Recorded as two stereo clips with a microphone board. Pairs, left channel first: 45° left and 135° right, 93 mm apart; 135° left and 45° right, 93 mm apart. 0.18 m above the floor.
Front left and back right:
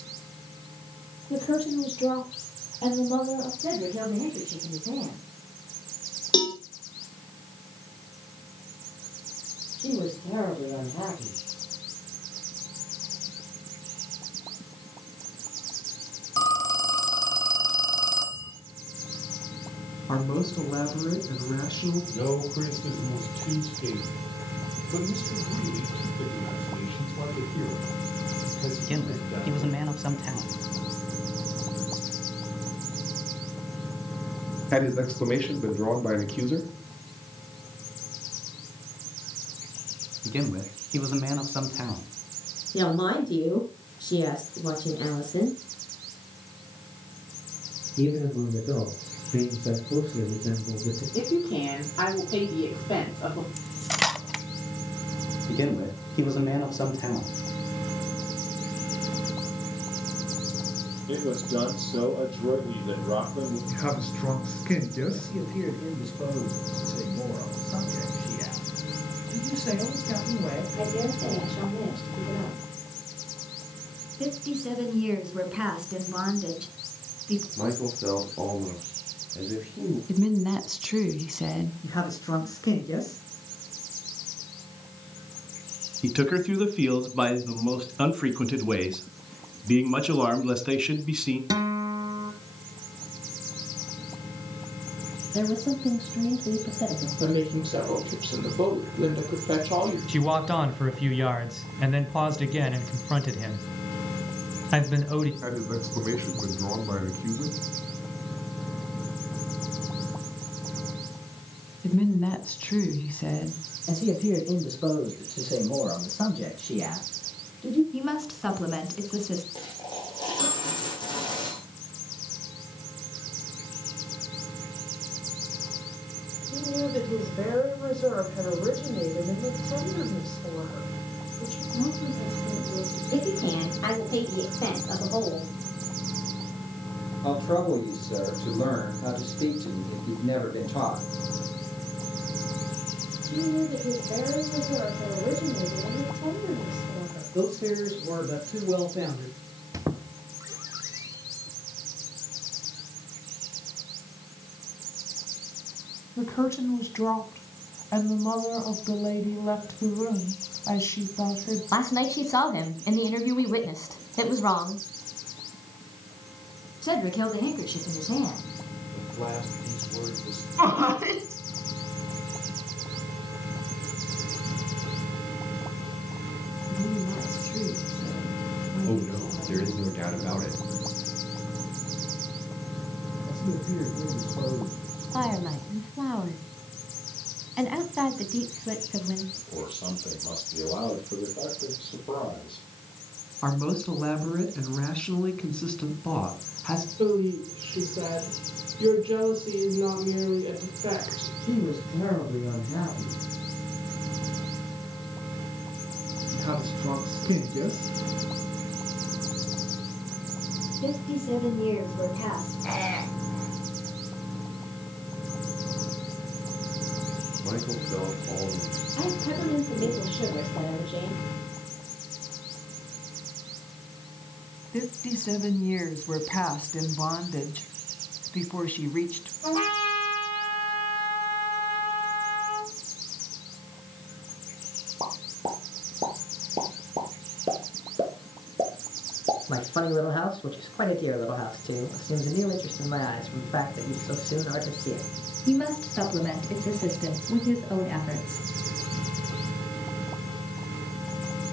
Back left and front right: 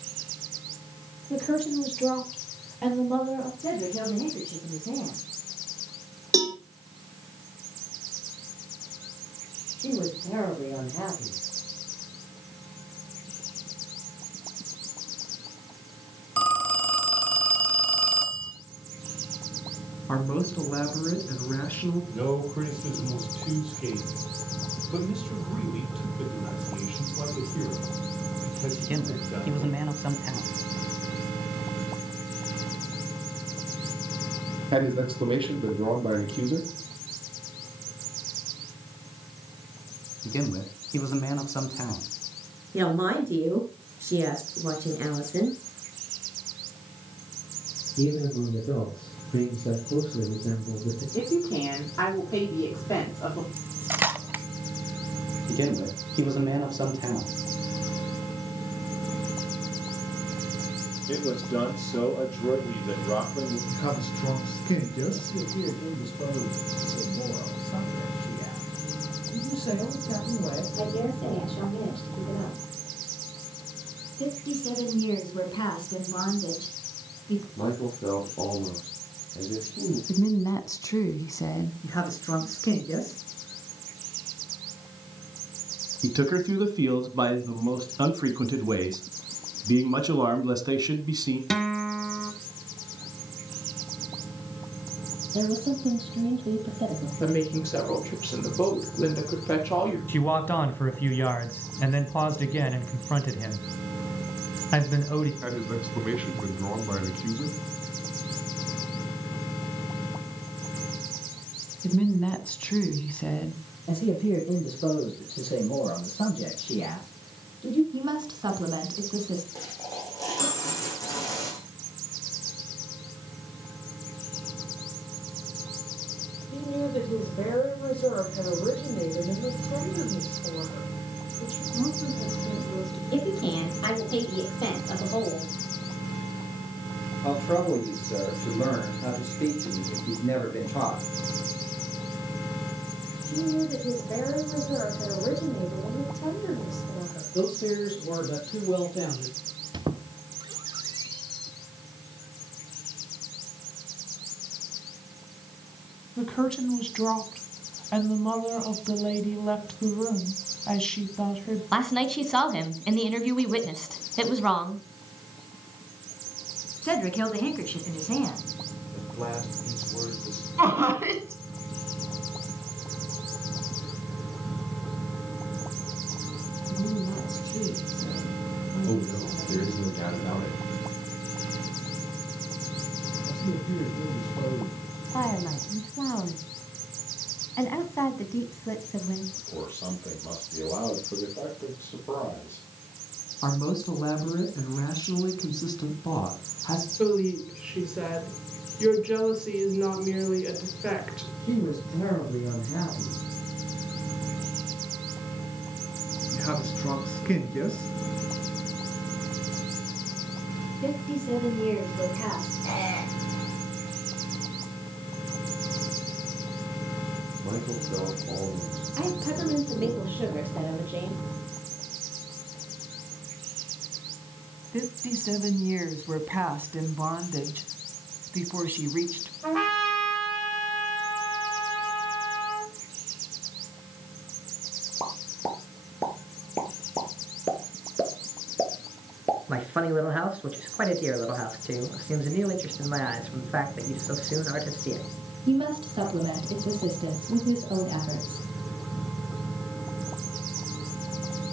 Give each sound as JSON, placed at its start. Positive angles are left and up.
{"t": 1.3, "sound": "a woman speaking", "azimuth_deg": 55, "distance_m": 5.0}
{"t": 3.6, "sound": "a woman speaking", "azimuth_deg": 175, "distance_m": 3.5}
{"t": 6.3, "sound": "a cowbell", "azimuth_deg": 10, "distance_m": 1.4}
{"t": 9.8, "sound": "a man speaking", "azimuth_deg": 75, "distance_m": 4.5}
{"t": 16.4, "sound": "a phone ringing", "azimuth_deg": 65, "distance_m": 1.2}
{"t": 20.1, "sound": "a man speaking", "azimuth_deg": 70, "distance_m": 2.5}
{"t": 22.1, "sound": "a man speaking", "azimuth_deg": 40, "distance_m": 5.0}
{"t": 28.8, "sound": "a man speaking", "azimuth_deg": -65, "distance_m": 1.0}
{"t": 34.7, "sound": "a man speaking", "azimuth_deg": -35, "distance_m": 3.0}
{"t": 40.2, "sound": "a man speaking", "azimuth_deg": 170, "distance_m": 2.0}
{"t": 42.7, "sound": "a woman speaking", "azimuth_deg": 15, "distance_m": 3.5}
{"t": 48.0, "sound": "a man speaking", "azimuth_deg": 115, "distance_m": 3.5}
{"t": 51.1, "sound": "a woman speaking", "azimuth_deg": 80, "distance_m": 5.5}
{"t": 53.6, "sound": "cutlery clinking", "azimuth_deg": -45, "distance_m": 0.6}
{"t": 55.5, "sound": "a man speaking", "azimuth_deg": 0, "distance_m": 3.5}
{"t": 61.1, "sound": "a man speaking", "azimuth_deg": -155, "distance_m": 5.0}
{"t": 63.7, "sound": "a man speaking", "azimuth_deg": 125, "distance_m": 3.0}
{"t": 65.1, "sound": "a man speaking", "azimuth_deg": 130, "distance_m": 3.5}
{"t": 70.8, "sound": "a woman speaking", "azimuth_deg": 135, "distance_m": 7.0}
{"t": 74.2, "sound": "a woman speaking", "azimuth_deg": 150, "distance_m": 2.5}
{"t": 77.6, "sound": "a man speaking", "azimuth_deg": 155, "distance_m": 4.0}
{"t": 80.1, "sound": "a woman speaking", "azimuth_deg": 145, "distance_m": 1.2}
{"t": 81.8, "sound": "a man speaking", "azimuth_deg": 85, "distance_m": 3.0}
{"t": 86.0, "sound": "a man speaking", "azimuth_deg": -55, "distance_m": 1.5}
{"t": 91.5, "sound": "a guitar", "azimuth_deg": -140, "distance_m": 1.2}
{"t": 95.3, "sound": "a woman speaking", "azimuth_deg": -30, "distance_m": 4.0}
{"t": 97.2, "sound": "a woman speaking", "azimuth_deg": -160, "distance_m": 4.5}
{"t": 100.1, "sound": "a man speaking", "azimuth_deg": 145, "distance_m": 1.1}
{"t": 105.4, "sound": "a man speaking", "azimuth_deg": -110, "distance_m": 1.6}
{"t": 111.8, "sound": "a woman speaking", "azimuth_deg": 85, "distance_m": 1.1}
{"t": 113.9, "sound": "a man speaking", "azimuth_deg": 130, "distance_m": 6.5}
{"t": 117.9, "sound": "a woman speaking", "azimuth_deg": -45, "distance_m": 2.0}
{"t": 119.5, "sound": "a dropped coin", "azimuth_deg": 85, "distance_m": 5.0}
{"t": 126.5, "sound": "a woman speaking", "azimuth_deg": 130, "distance_m": 7.5}
{"t": 131.7, "sound": "a woman speaking", "azimuth_deg": 50, "distance_m": 7.0}
{"t": 133.1, "sound": "a woman speaking", "azimuth_deg": 100, "distance_m": 5.0}
{"t": 137.2, "sound": "a man speaking", "azimuth_deg": 75, "distance_m": 4.5}
{"t": 143.3, "sound": "a woman speaking", "azimuth_deg": -175, "distance_m": 4.5}
{"t": 147.3, "sound": "a man speaking", "azimuth_deg": 170, "distance_m": 4.0}
{"t": 149.7, "sound": "a squeak", "azimuth_deg": -80, "distance_m": 0.8}
{"t": 156.2, "sound": "a woman speaking", "azimuth_deg": 55, "distance_m": 1.7}
{"t": 161.7, "sound": "a woman speaking", "azimuth_deg": 50, "distance_m": 1.8}
{"t": 166.8, "sound": "a woman speaking", "azimuth_deg": 65, "distance_m": 2.0}
{"t": 168.9, "sound": "a man speaking", "azimuth_deg": 60, "distance_m": 6.5}
{"t": 170.6, "sound": "laughter", "azimuth_deg": -90, "distance_m": 1.8}
{"t": 176.7, "sound": "a woman speaking", "azimuth_deg": 105, "distance_m": 2.5}
{"t": 178.9, "sound": "a man speaking", "azimuth_deg": 120, "distance_m": 4.0}
{"t": 183.3, "sound": "a man speaking", "azimuth_deg": 95, "distance_m": 4.5}
{"t": 185.1, "sound": "a woman speaking", "azimuth_deg": 150, "distance_m": 1.5}
{"t": 189.3, "sound": "a man speaking", "azimuth_deg": 70, "distance_m": 5.5}
{"t": 193.4, "sound": "a man speaking", "azimuth_deg": 120, "distance_m": 2.0}
{"t": 197.0, "sound": "a woman speaking", "azimuth_deg": -125, "distance_m": 3.5}
{"t": 201.4, "sound": "a man speaking", "azimuth_deg": 85, "distance_m": 3.0}
{"t": 206.3, "sound": "a man speaking", "azimuth_deg": -145, "distance_m": 2.0}
{"t": 210.8, "sound": "a woman speaking", "azimuth_deg": 60, "distance_m": 5.0}
{"t": 212.6, "sound": "a squeak", "azimuth_deg": 130, "distance_m": 4.0}
{"t": 217.4, "sound": "a man speaking", "azimuth_deg": -30, "distance_m": 2.5}
{"t": 219.0, "sound": "a woman speaking", "azimuth_deg": 25, "distance_m": 3.5}
{"t": 224.7, "sound": "a woman speaking", "azimuth_deg": -5, "distance_m": 1.1}
{"t": 229.4, "sound": "a trumpet", "azimuth_deg": 45, "distance_m": 6.0}
{"t": 235.0, "sound": "a pop", "azimuth_deg": -155, "distance_m": 1.6}
{"t": 239.5, "sound": "a man speaking", "azimuth_deg": 30, "distance_m": 2.0}
{"t": 245.5, "sound": "a woman speaking", "azimuth_deg": -35, "distance_m": 3.5}